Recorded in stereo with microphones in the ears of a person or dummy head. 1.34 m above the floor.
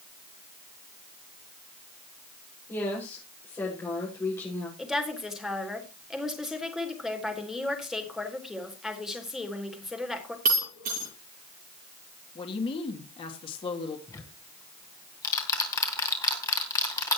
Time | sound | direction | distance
2.7 | a woman speaking | 15° left (ahead or behind) | 6 m
4.8 | a woman speaking | 5° right (ahead or behind) | 4 m
10.4 | breaking glass | 45° right (ahead or behind) | 9.5 m
12.3 | a woman speaking | 30° left (ahead or behind) | 2.5 m
14.1 | ticking | 20° left (ahead or behind) | 3 m